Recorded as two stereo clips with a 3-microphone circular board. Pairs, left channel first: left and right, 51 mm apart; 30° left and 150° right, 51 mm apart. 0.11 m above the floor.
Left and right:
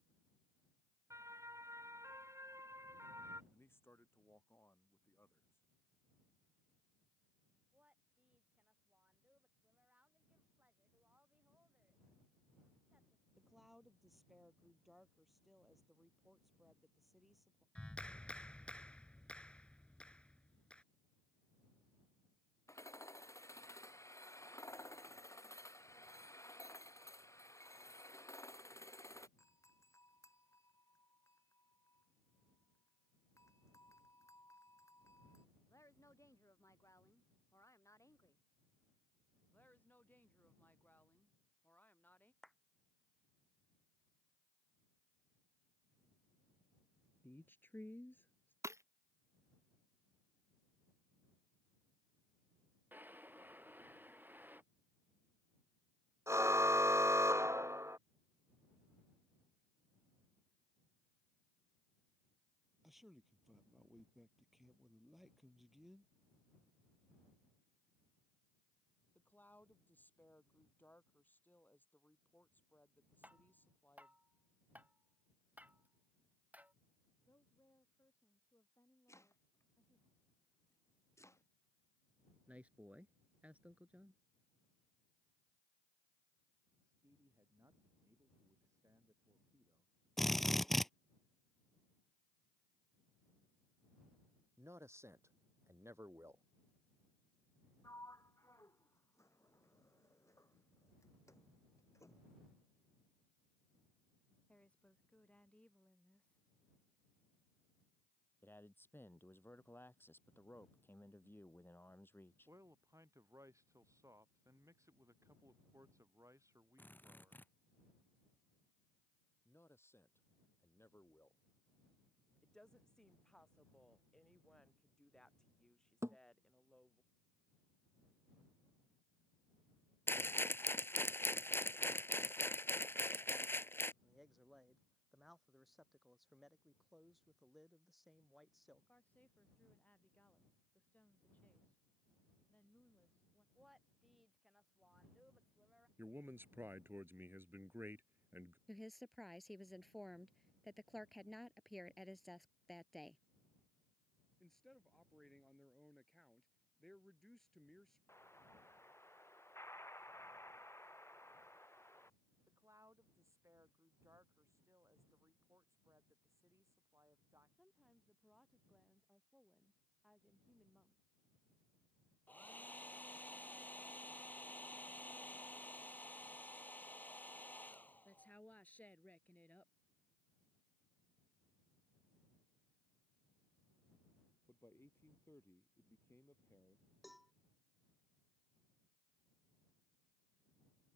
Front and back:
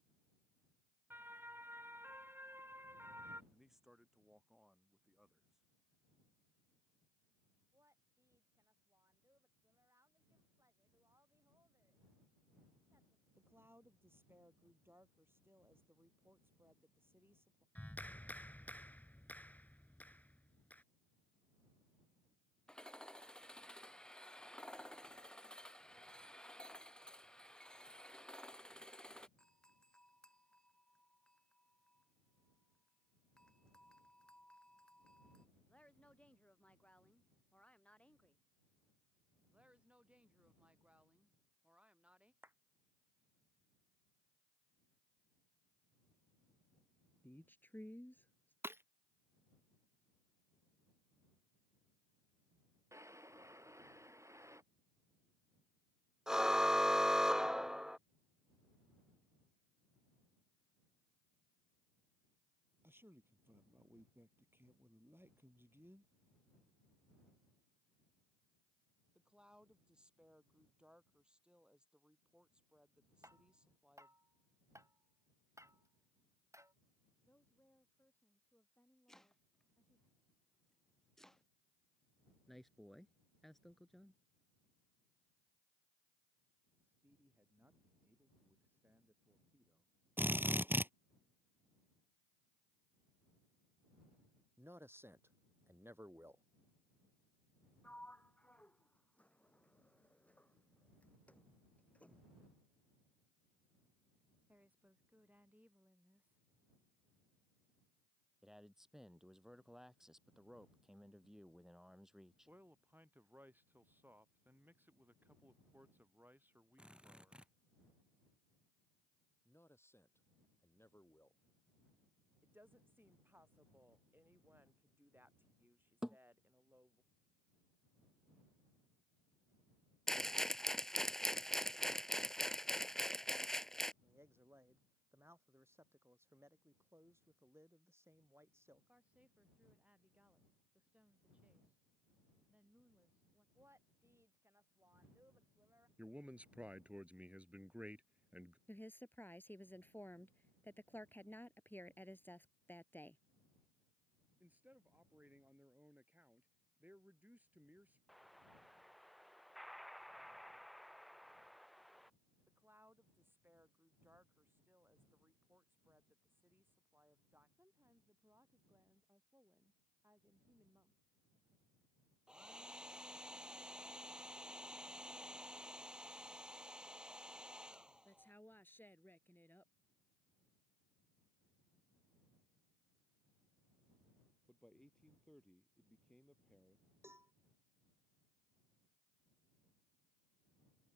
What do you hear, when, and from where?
1.1 s a siren: 100° right; by 3.4 s 110° right
3.5 s a man speaking: 130° left
7.7 s a woman speaking: 150° right
13.4 s a woman speaking: 175° right
17.8 s a clap: 40° left
22.7 s hammering: 105° left
29.4 s a doorbell: 105° left
35.7 s a woman speaking: 95° left
39.5 s a woman speaking: 145° left
42.4 s a clap: 170° left
47.2 s a woman speaking: 60° left
48.6 s breaking glass: 110° right
52.9 s a drawer: 140° right
56.3 s a car horn: 70° right
62.8 s a man speaking: 175° right
69.2 s a woman speaking: 140° left
73.2 s tapping: 150° right
77.2 s a woman speaking: 85° left
79.1 s chopping: 115° left
82.5 s a man speaking: 50° right
86.8 s a man speaking: 100° right
90.2 s a drill: 175° left
94.6 s a man speaking: 115° right
97.8 s a sliding door: 90° left
104.5 s a woman speaking: 155° left
108.4 s a man speaking: 130° left
112.5 s a man speaking: 100° right
116.8 s a drill: 140° left
119.5 s a man speaking: 60° left
122.4 s a woman speaking: 170° left
126.0 s a thud: 70° right
130.1 s a rattle: 110° left
134.0 s a man speaking: 175° right
138.9 s a woman speaking: 150° left
143.6 s a woman speaking: 175° right
146.0 s a man speaking: 95° right
148.7 s a woman speaking: straight ahead
154.4 s a man speaking: 170° left
158.1 s an explosion: 120° left
162.5 s a woman speaking: 105° right
167.6 s a woman speaking: straight behind
172.3 s a hair dryer: 140° left
178.1 s a woman speaking: 45° left
184.5 s a man speaking: 105° left
187.0 s a cowbell: 175° right